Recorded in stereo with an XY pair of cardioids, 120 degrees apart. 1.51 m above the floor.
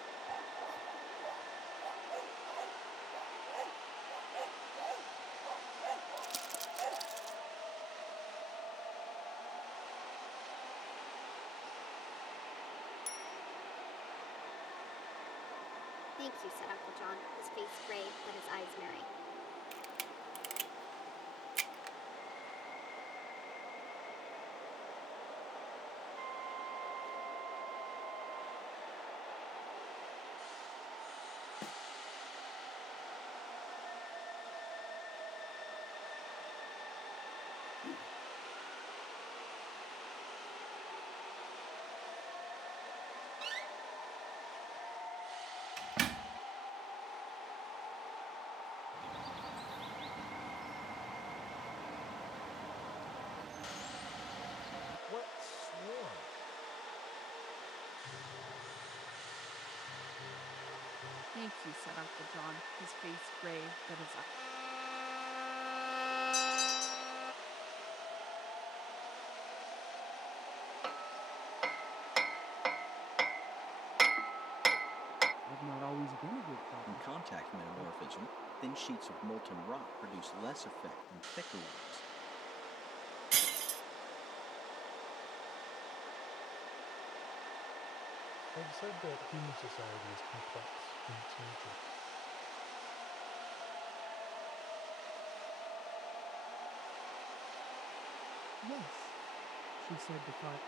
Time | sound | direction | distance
0.3 | a dog barking | 35° right | ?
6.2 | crumpling | 20° right | ?
13.1 | a bicycle bell | 25° left | ?
16.2 | a woman speaking | 55° left | ?
19.7 | a camera shutter | 45° right | ?
26.2 | a flute | 65° right | ?
31.6 | a snare drum | 55° left | ?
37.8 | a whoosh | 60° left | ?
43.4 | a door slam | 50° right | ?
48.9 | a bird | 25° right | ?
55.1 | a man speaking | 55° left | ?
58.0 | a piano | 60° left | ?
61.3 | a woman speaking | 30° right | ?
64.3 | a violin | 20° left | ?
66.3 | a bell | 45° left | ?
70.8 | hammering | 20° right | ?
75.4 | a woman speaking | 10° right | ?
76.9 | a man speaking | 5° right | ?
83.3 | breaking glass | 70° right | ?
88.5 | a man speaking | 50° left | ?
98.6 | a woman speaking | 65° right | ?